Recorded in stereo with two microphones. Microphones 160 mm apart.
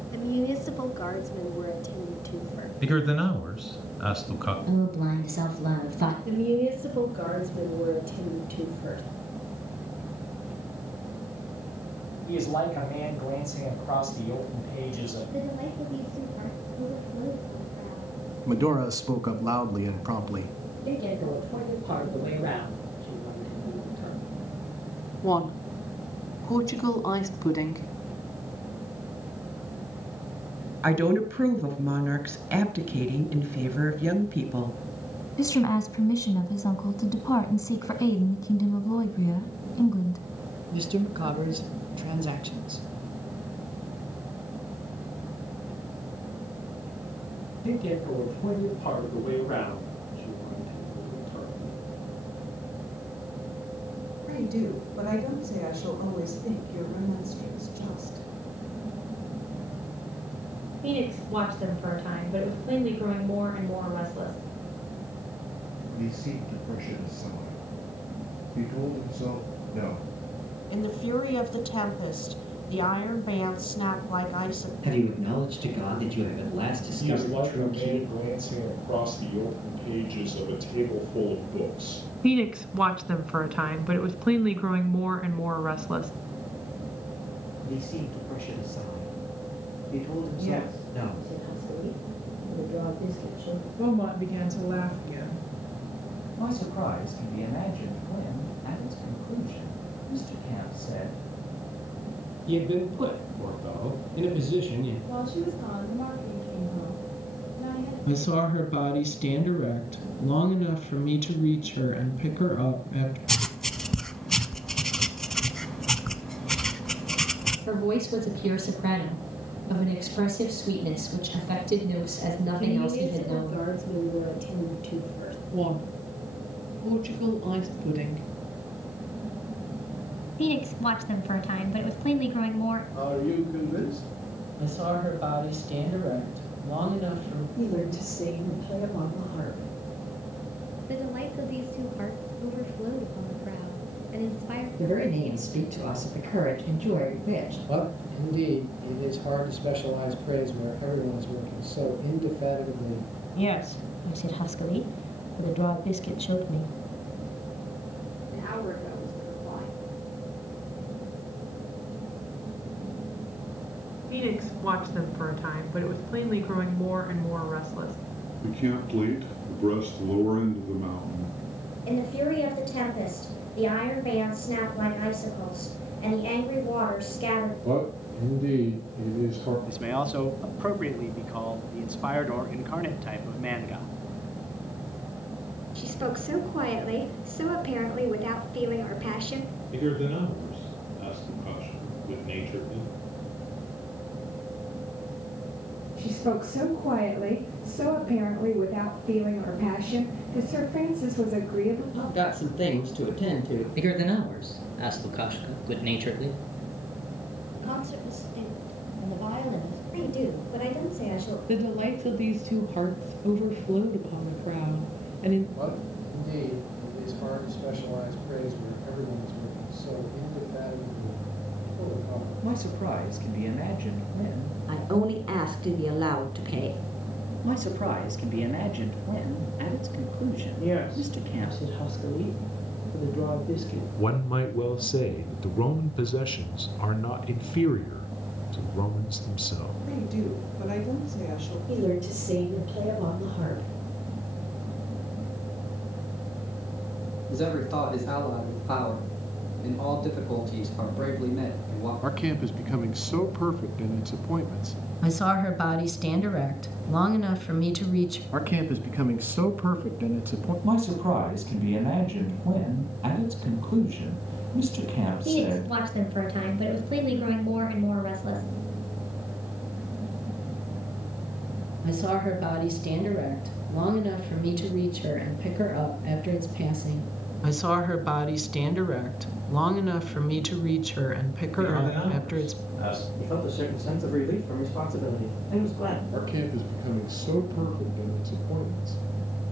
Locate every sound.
0.1 s a woman speaking: 20° left (ahead or behind), 1.3 m
2.8 s a man speaking: 5° right (ahead or behind), 1.3 m
4.7 s a woman speaking: 75° right (ahead or behind), 3.5 m
6.2 s a woman speaking: 70° right (ahead or behind), 5 m
12.2 s a man speaking: 15° left (ahead or behind), 8.5 m
15.3 s a woman speaking: 50° right (ahead or behind), 3 m
18.5 s a man speaking: 25° right (ahead or behind), 1.2 m
20.9 s a man speaking: 25° right (ahead or behind), 5.5 m
25.2 s a woman speaking: 20° left (ahead or behind), 1.0 m
30.8 s a woman speaking: 15° right (ahead or behind), 1.8 m
35.4 s a woman speaking: 20° left (ahead or behind), 1.2 m
40.7 s a man speaking: 30° right (ahead or behind), 1.6 m
47.6 s a man speaking: 35° left (ahead or behind), 7 m
54.3 s a woman speaking: 75° right (ahead or behind), 7.5 m
60.8 s a woman speaking: 50° right (ahead or behind), 4.5 m
65.9 s a man speaking: 65° right (ahead or behind), 3 m
70.7 s a woman speaking: 30° left (ahead or behind), 1.4 m
74.8 s a man speaking: 35° right (ahead or behind), 4 m
77.0 s a man speaking: 35° right (ahead or behind), 4 m
82.2 s a woman speaking: 5° right (ahead or behind), 1.3 m
87.6 s a man speaking: 10° left (ahead or behind), 7 m
90.4 s a woman speaking: 65° right (ahead or behind), 3 m
93.8 s a woman speaking: 25° right (ahead or behind), 3 m
96.4 s a man speaking: 35° left (ahead or behind), 6.5 m
102.5 s a man speaking: 35° right (ahead or behind), 4.5 m
105.1 s a woman speaking: 25° right (ahead or behind), 5.5 m
108.1 s a woman speaking: 45° left (ahead or behind), 2.5 m
113.3 s writing: 5° left (ahead or behind), 0.5 m
117.7 s a woman speaking: 75° right (ahead or behind), 6.5 m
122.6 s a woman speaking: 40° left (ahead or behind), 5 m
125.5 s a woman speaking: 55° right (ahead or behind), 3 m
130.4 s a woman speaking: 45° left (ahead or behind), 1.4 m
132.9 s a man speaking: 5° left (ahead or behind), 8.5 m
134.6 s a woman speaking: 45° right (ahead or behind), 5.5 m
137.6 s a woman speaking: 15° left (ahead or behind), 7 m
140.9 s a woman speaking: 15° right (ahead or behind), 3 m
144.8 s a man speaking: 50° right (ahead or behind), 4 m
147.7 s a man speaking: 35° right (ahead or behind), 3.5 m
153.3 s a woman speaking: 40° left (ahead or behind), 1.3 m
158.3 s a woman speaking: 15° left (ahead or behind), 7 m
164.1 s a woman speaking: 20° right (ahead or behind), 2 m
168.4 s a man speaking: 45° right (ahead or behind), 2.5 m
171.9 s a woman speaking: 35° left (ahead or behind), 4 m
177.7 s a man speaking: 55° right (ahead or behind), 3.5 m
179.7 s a man speaking: 10° right (ahead or behind), 1.1 m
185.8 s a woman speaking: 35° right (ahead or behind), 2.5 m
189.7 s a man speaking: 50° right (ahead or behind), 3.5 m
196.0 s a woman speaking: 75° right (ahead or behind), 5 m
201.9 s a woman speaking: 45° left (ahead or behind), 5 m
203.8 s a man speaking: 65° right (ahead or behind), 2.5 m
207.6 s a woman speaking: 40° right (ahead or behind), 3 m
209.9 s a woman speaking: 35° left (ahead or behind), 3.5 m
211.5 s a woman speaking: 45° right (ahead or behind), 2.5 m
215.6 s a man speaking: 65° right (ahead or behind), 6.5 m
222.4 s a man speaking: 65° right (ahead or behind), 2.5 m
224.7 s a woman speaking: 30° right (ahead or behind), 2 m
227.4 s a man speaking: 50° right (ahead or behind), 2.5 m
230.6 s a woman speaking: 5° left (ahead or behind), 5 m
234.0 s a man speaking: 35° left (ahead or behind), 1.3 m
239.9 s a woman speaking: centre (ahead or behind), 5 m
241.7 s a woman speaking: 50° right (ahead or behind), 5 m
247.3 s a man speaking: 5° left (ahead or behind), 7 m
252.0 s a man speaking: 5° right (ahead or behind), 1.0 m
255.0 s a woman speaking: centre (ahead or behind), 1.4 m
258.3 s a man speaking: 15° right (ahead or behind), 1.3 m
260.6 s a man speaking: 40° right (ahead or behind), 5 m
265.2 s a woman speaking: 35° right (ahead or behind), 3.5 m
271.8 s a woman speaking: 70° right (ahead or behind), 4.5 m
277.4 s a woman speaking: centre (ahead or behind), 1.3 m
281.6 s a man speaking: 75° right (ahead or behind), 7 m
283.2 s a man speaking: 5° left (ahead or behind), 6.5 m
286.1 s a man speaking: 25° right (ahead or behind), 3.5 m